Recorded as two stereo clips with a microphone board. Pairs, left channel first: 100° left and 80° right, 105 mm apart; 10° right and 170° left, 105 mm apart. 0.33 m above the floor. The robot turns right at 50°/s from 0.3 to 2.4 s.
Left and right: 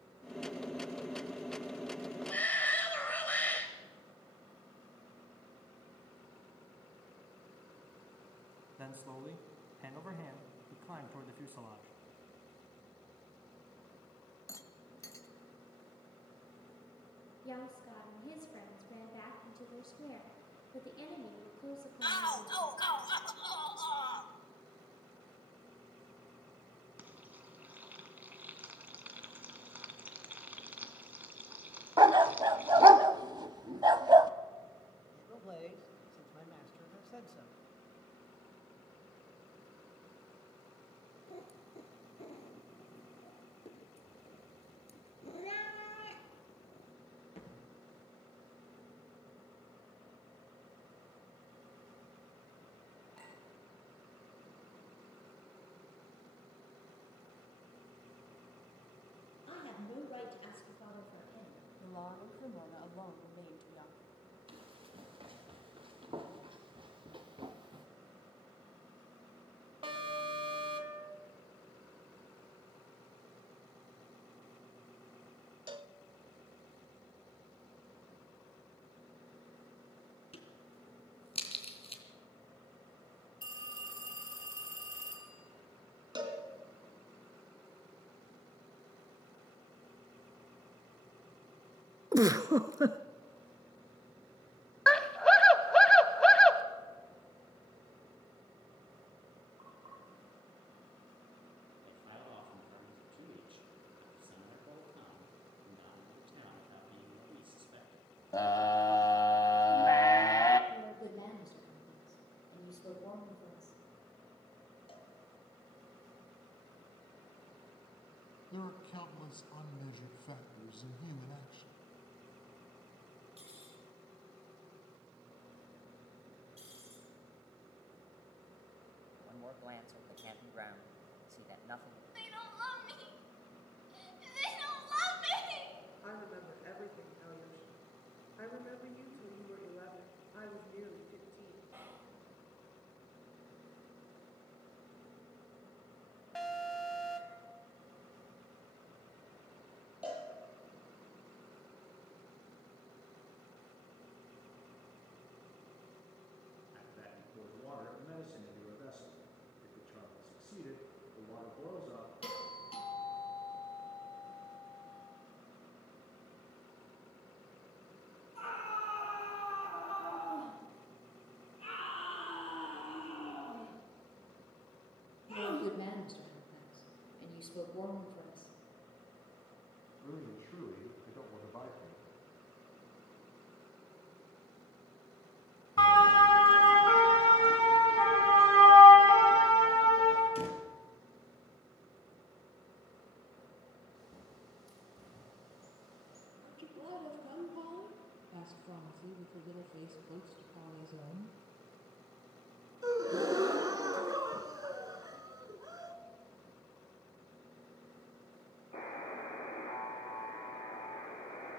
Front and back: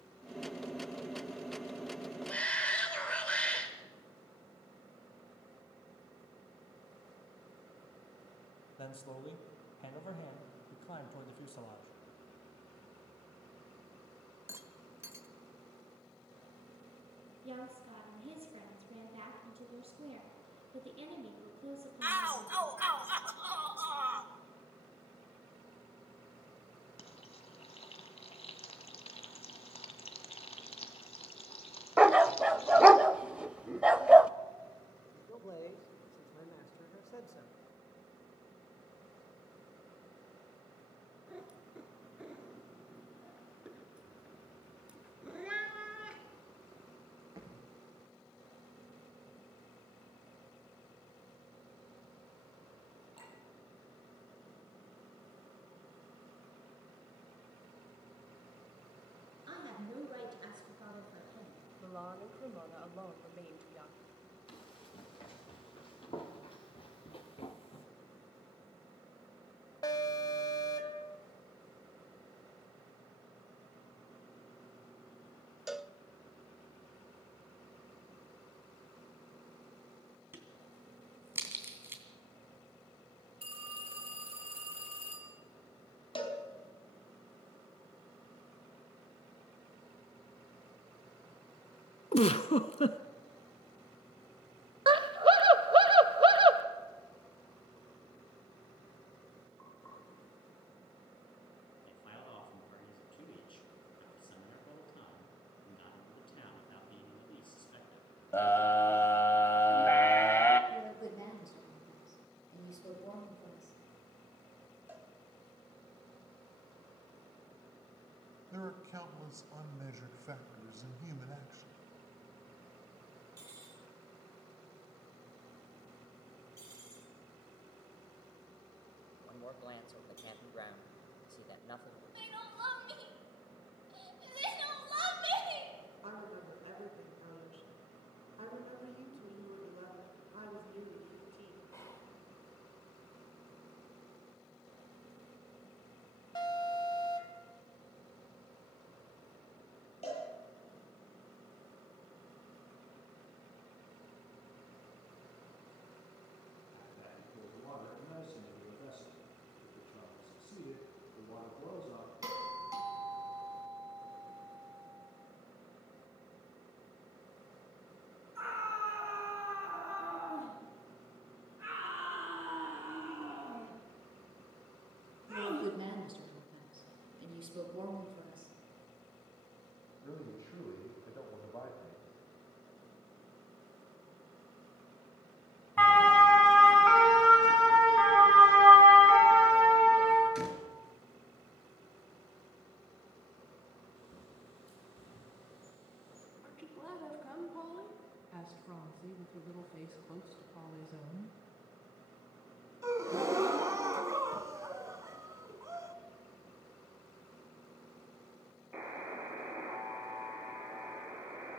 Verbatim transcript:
Then slowly, hand over hand, he climbed toward the fuselage. Young Scott and his friends ran back into their square, but the enemy were close upon them. Ow! Ow! Ow! Ow! Ow! Ow! No blaze, since my master has said so. No right to ask your father for a penny. Milan and Cremona alone remained young. Uh, You're a good man, Mister Hopkins, and you spoke warmly for us. There are countless unmeasured factors in human action. One more glance over the camping ground to see that nothing... They don't love me! They don't love me! I remember everything, Alyosha. I remember you till you were eleven. I was nearly fifteen. After that, you pour the water and medicine into your vessel. If the child has succeeded, the water blows up. Spoke warmly for us. Really and truly, I don't want to buy things. Aren't you glad I've come, Polly? Asked Phronsie with her little face close to Polly's own.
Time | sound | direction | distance
2.3 | a shout | 45° left | 1.3 m
8.8 | a man speaking | 10° right | 1.7 m
14.5 | a rattle | 125° left | 1.2 m
17.4 | a woman speaking | 150° left | 5.5 m
22.0 | a shout | 105° left | 1.3 m
27.0 | frying | 5° right | 1.5 m
32.0 | a dog barking | 110° right | 0.6 m
35.1 | a man speaking | 20° left | 1.7 m
41.3 | a cat meowing | 90° left | 1.9 m
47.4 | a thud | 115° left | 6.5 m
53.1 | a clink | 20° left | 8 m
59.5 | a woman speaking | 125° left | 5 m
61.8 | a woman speaking | 95° left | 1.9 m
64.5 | running footsteps | 45° right | 6 m
69.8 | an alarm | 60° right | 1.9 m
75.7 | a cowbell | 105° right | 0.6 m
80.3 | a crack | 100° left | 2.5 m
83.4 | a phone ringing | 140° left | 3.5 m
86.2 | a cowbell | 40° right | 3 m
92.1 | a giggle | 20° right | 0.8 m
94.9 | a scream | straight behind | 1.3 m
99.6 | knocking | 70° right | 6 m
101.8 | a man speaking | 45° right | 5 m
108.3 | a scream | 50° left | 1.6 m
110.7 | a woman speaking | 50° left | 6.5 m
114.9 | a cowbell | 100° left | 2.5 m
118.5 | a man speaking | 120° left | 1.9 m
123.4 | cutlery clinking | 75° right | 5.5 m
129.2 | a man speaking | 35° right | 1.4 m
132.2 | crying | 165° right | 3 m
136.0 | a woman speaking | 165° left | 4.5 m
141.7 | whispering | 35° right | 1.6 m
146.3 | an alarm | 15° left | 2.5 m
150.0 | a cowbell | straight ahead | 9.5 m
156.7 | a man speaking | 20° left | 3.5 m
162.2 | a doorbell | 115° left | 4.5 m
168.3 | a scream | 105° left | 7 m
175.3 | a woman speaking | 135° left | 5.5 m
180.0 | a man speaking | 40° left | 2.5 m
185.8 | a siren | 60° left | 3 m
190.3 | a door slam | 85° left | 4 m
193.9 | a bird | 10° left | 8 m
196.4 | a woman speaking | 95° right | 3 m
202.8 | a gasp | 130° right | 1.4 m
208.7 | a buzzer | 95° left | 3.5 m